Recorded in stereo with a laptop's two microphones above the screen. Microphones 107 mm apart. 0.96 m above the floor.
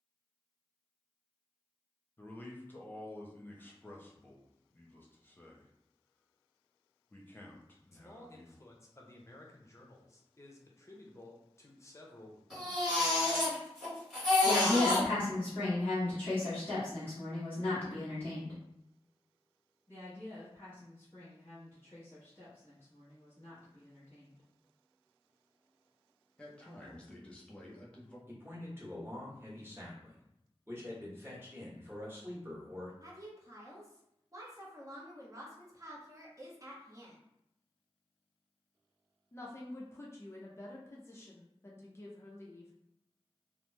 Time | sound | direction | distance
2.2 | a man speaking | 20° left (ahead or behind) | 0.8 m
7.9 | a man speaking | 25° left (ahead or behind) | 0.6 m
12.5 | a baby crying | centre (ahead or behind) | 1.7 m
14.4 | a woman speaking | 15° left (ahead or behind) | 1.3 m
19.9 | a woman speaking | 25° left (ahead or behind) | 1.1 m
26.4 | a man speaking | 10° left (ahead or behind) | 0.6 m
28.3 | a man speaking | 20° right (ahead or behind) | 1.3 m
33.0 | a woman speaking | 30° right (ahead or behind) | 0.9 m
39.3 | a woman speaking | 25° left (ahead or behind) | 0.5 m